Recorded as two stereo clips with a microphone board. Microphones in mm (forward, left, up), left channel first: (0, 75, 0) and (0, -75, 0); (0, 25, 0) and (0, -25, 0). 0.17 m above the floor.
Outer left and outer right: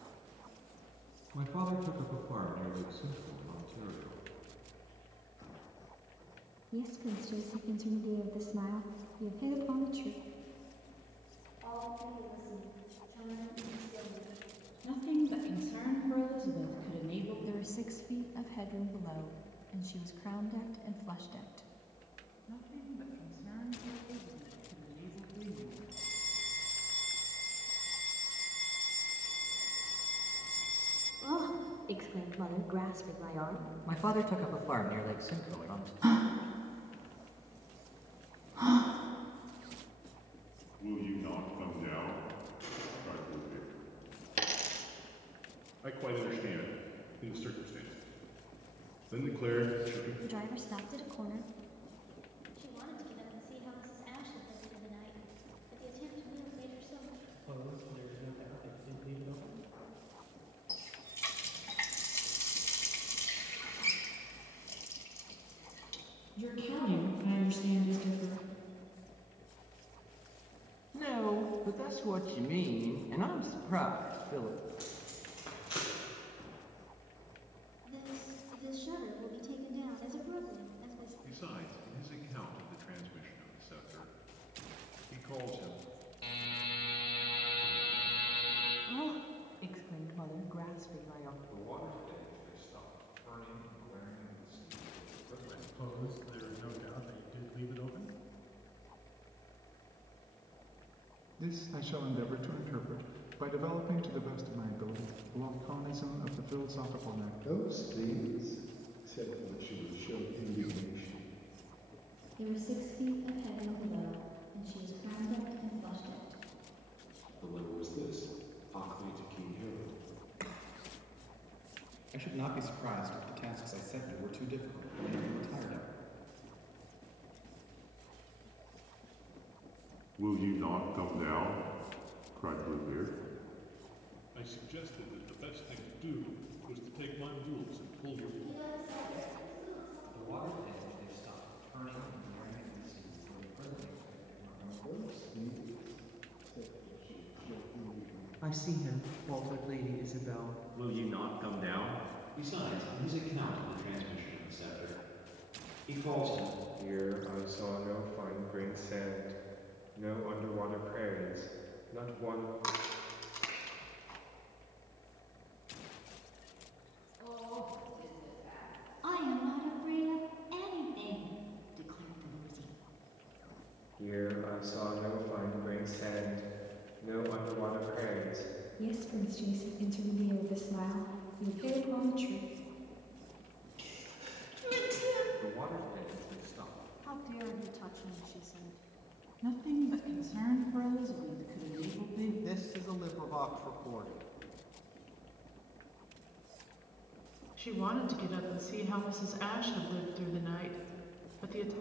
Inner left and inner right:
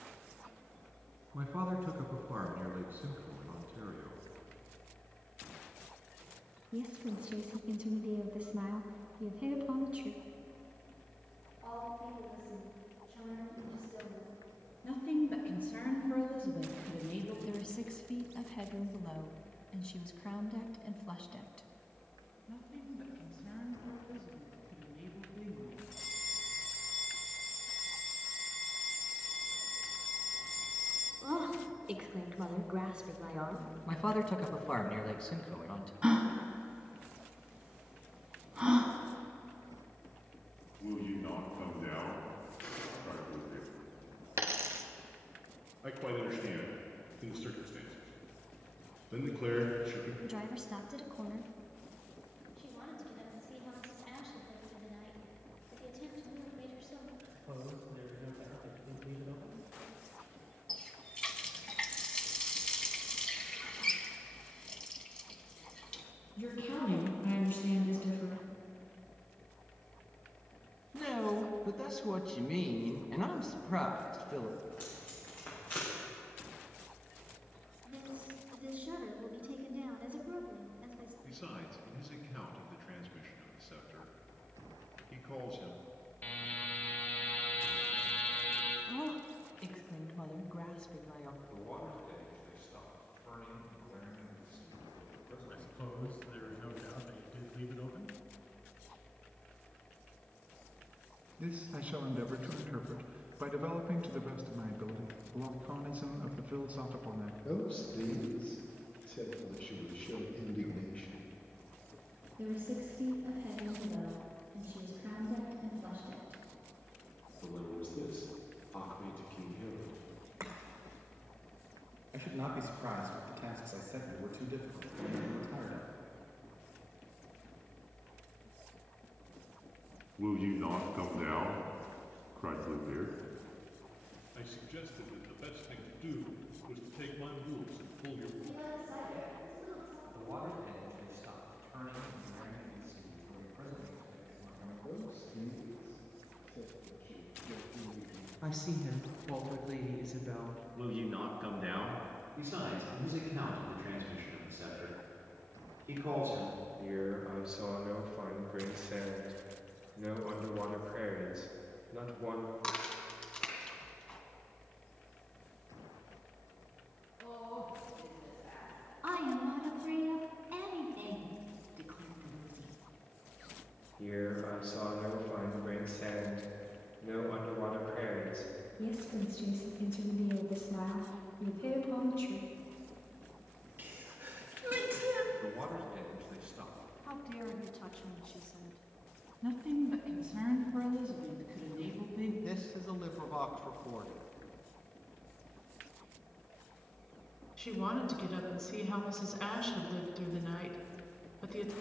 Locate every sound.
1.3 s a man speaking: 45° right (ahead or behind), 1.9 m
6.7 s a woman speaking: 25° right (ahead or behind), 1.1 m
11.6 s a woman speaking: 20° left (ahead or behind), 5.5 m
14.8 s a woman speaking: 40° left (ahead or behind), 2.5 m
17.4 s a woman speaking: 20° left (ahead or behind), 1.0 m
22.5 s a woman speaking: 15° left (ahead or behind), 2.5 m
25.9 s a bell: 5° left (ahead or behind), 1.5 m
31.2 s a woman speaking: 20° right (ahead or behind), 1.2 m
33.9 s a man speaking: 20° left (ahead or behind), 1.0 m
36.0 s a gasp: 20° right (ahead or behind), 1.5 m
40.8 s a man speaking: 70° left (ahead or behind), 4 m
42.6 s a gunshot: 50° left (ahead or behind), 2.5 m
44.4 s a dropped coin: 70° right (ahead or behind), 0.9 m
45.8 s a man speaking: 10° right (ahead or behind), 2 m
50.2 s a woman speaking: 10° right (ahead or behind), 1.1 m
52.6 s a woman speaking: 10° left (ahead or behind), 3.5 m
57.2 s a man speaking: 60° right (ahead or behind), 3 m
60.7 s a running tap: 20° left (ahead or behind), 0.8 m
66.4 s a woman speaking: 50° left (ahead or behind), 3.5 m
70.9 s a woman speaking: 10° left (ahead or behind), 1.0 m
74.6 s tape being pulled: 40° left (ahead or behind), 6 m
77.8 s a woman speaking: 30° right (ahead or behind), 1.2 m
81.2 s a man speaking: 10° left (ahead or behind), 2.5 m
86.2 s a buzzer: 40° left (ahead or behind), 1.7 m
88.9 s a woman speaking: 20° left (ahead or behind), 1.1 m
91.4 s a man speaking: 35° left (ahead or behind), 6 m
95.5 s a man speaking: 30° left (ahead or behind), 2 m
101.4 s a man speaking: 30° right (ahead or behind), 1.4 m
107.5 s a man speaking: 25° left (ahead or behind), 3.5 m
112.4 s a woman speaking: 35° right (ahead or behind), 4 m
117.4 s a man speaking: 40° left (ahead or behind), 4.5 m
120.4 s chopping: 75° right (ahead or behind), 2 m
122.1 s a man speaking: 70° right (ahead or behind), 3.5 m
124.8 s a drawer: 10° right (ahead or behind), 5.5 m
130.2 s a man speaking: 25° right (ahead or behind), 1.2 m
134.3 s a man speaking: 45° left (ahead or behind), 2.5 m
138.4 s a woman speaking: 70° right (ahead or behind), 5 m
140.1 s a man speaking: 65° right (ahead or behind), 5 m
144.8 s a man speaking: 60° left (ahead or behind), 6 m
148.4 s a woman speaking: 10° left (ahead or behind), 2 m
150.8 s a man speaking: 15° right (ahead or behind), 2 m
152.4 s a man speaking: 50° right (ahead or behind), 6 m
156.8 s a man speaking: 10° right (ahead or behind), 3 m
162.6 s a crack: 25° left (ahead or behind), 2 m
167.2 s a woman speaking: 65° left (ahead or behind), 4.5 m
169.0 s a woman speaking: 40° right (ahead or behind), 2 m
174.0 s a man speaking: 30° left (ahead or behind), 3.5 m
178.8 s a woman speaking: 55° left (ahead or behind), 4 m
183.8 s a sneeze: 40° right (ahead or behind), 2.5 m
185.3 s a man speaking: 20° right (ahead or behind), 2.5 m
187.1 s a woman speaking: 20° left (ahead or behind), 1.3 m
189.4 s a woman speaking: 20° right (ahead or behind), 1.3 m
192.4 s a man speaking: 20° left (ahead or behind), 1.0 m
197.6 s a woman speaking: 10° left (ahead or behind), 1.6 m